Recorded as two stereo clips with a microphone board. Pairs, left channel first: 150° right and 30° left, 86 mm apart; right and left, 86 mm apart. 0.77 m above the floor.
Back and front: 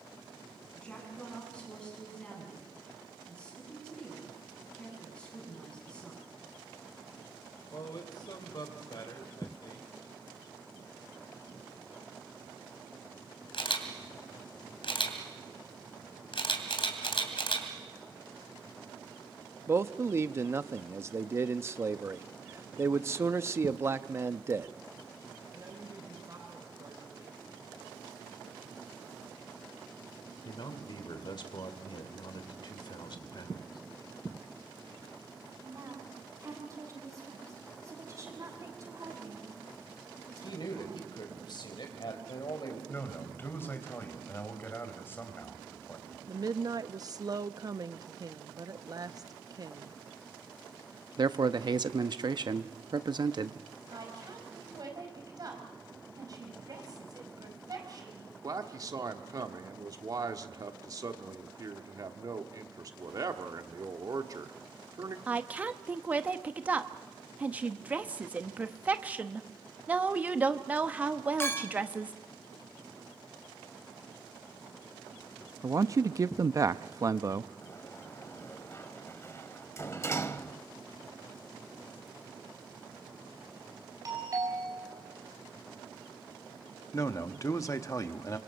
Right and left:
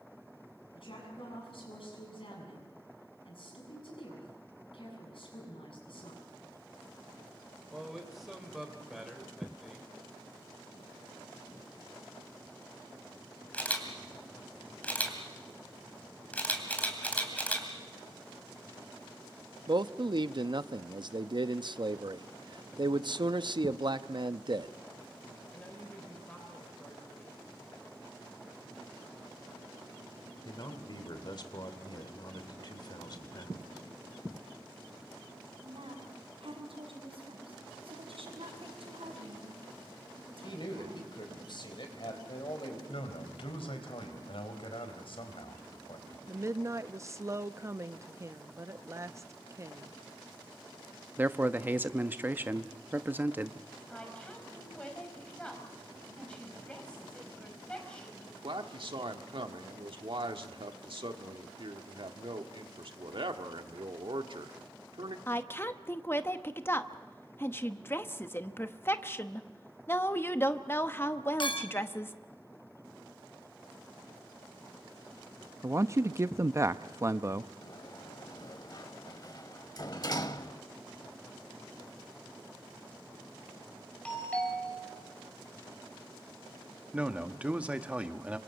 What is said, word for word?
Jack got off his horse to examine it, and slipping to the earth, carefully scrutinized the sign. Oh, it's some bucks better, I think. Both believed in nothing as they did in slavery. They would sooner see a black man dead. The amount of beaver thus brought in amounted to two thousand pounds. He knew that he couldn't have seen it had it only... No, no, do as I tell you, and I will get out of it somehow. The midnight was slow coming to him, but at last it came. Therefore, the Hayes administration represented. I can't where they picked up, and she dresses in perfection. Blackie saw him coming and was wise enough to suddenly appear to have no interest whatever in the old orchard. Turning I can't think where they pick it up, and she dresses in perfection. No, you don't know how well she dresses. I want you to give them back, Flambeau. No, no, do as I tell you, and I...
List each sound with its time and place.
0.7 s a woman speaking: 70° right, 8.5 m
7.7 s a man speaking: 175° left, 2.5 m
13.5 s a camera shutter: 165° right, 2.5 m
19.7 s a man speaking: 85° left, 0.7 m
25.5 s a woman speaking: 20° right, 3.5 m
30.4 s a man speaking: 125° right, 2.5 m
35.6 s a woman speaking: 85° left, 6 m
40.4 s a man speaking: 120° right, 4 m
42.9 s a man speaking: 85° right, 3.5 m
46.3 s a woman speaking: 45° left, 0.6 m
51.2 s a man speaking: 25° left, 0.7 m
53.9 s a woman speaking: 10° right, 5 m
58.4 s a man speaking: 75° left, 1.6 m
65.3 s a woman speaking: 35° right, 0.9 m
71.4 s a clink: 90° right, 0.8 m
75.6 s a man speaking: 50° left, 0.6 m
77.6 s a sliding door: 105° right, 0.7 m
84.0 s a doorbell: 15° right, 5 m
86.9 s a man speaking: 165° left, 1.0 m